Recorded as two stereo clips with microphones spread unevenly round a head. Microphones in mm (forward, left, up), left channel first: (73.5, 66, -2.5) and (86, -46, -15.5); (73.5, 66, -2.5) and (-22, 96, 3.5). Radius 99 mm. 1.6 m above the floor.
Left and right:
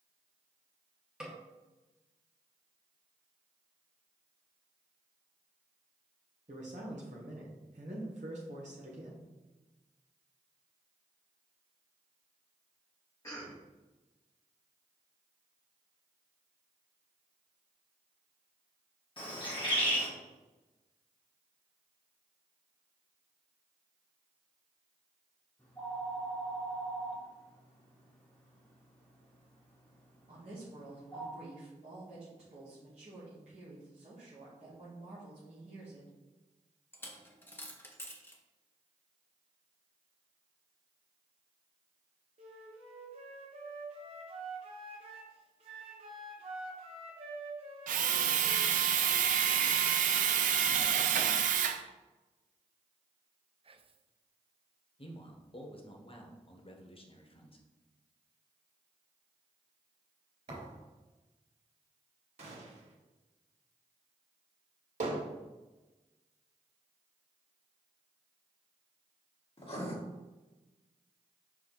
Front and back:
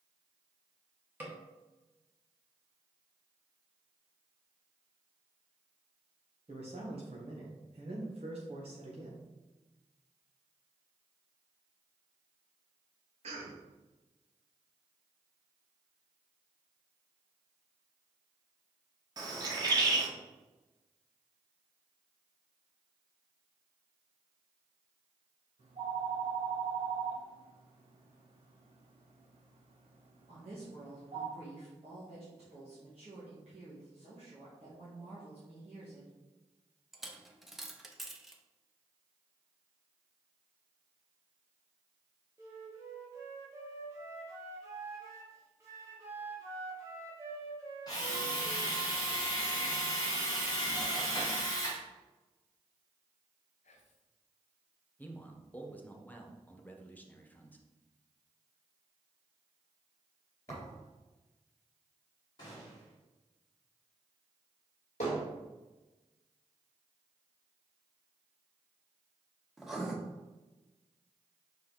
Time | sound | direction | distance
1.2 | a snare drum | 170° right | 1.1 m
6.5 | a man speaking | 140° right | 1.1 m
13.2 | a cough | 170° left | 1.8 m
19.2 | a bird | 130° left | 1.5 m
25.6 | a phone ringing | 165° left | 1.5 m
30.3 | a woman speaking | 145° right | 1.6 m
36.9 | a dropped coin | 85° left | 0.9 m
42.4 | a flute | 130° right | 0.9 m
47.9 | a drill | 90° right | 0.5 m
53.6 | whispering | 40° right | 0.8 m
55.0 | a man speaking | 55° left | 1.3 m
60.5 | a thud | 90° right | 2.5 m
62.4 | a gunshot | 75° right | 1.6 m
65.0 | hammering | 65° right | 2 m
69.6 | writing | 80° left | 1.6 m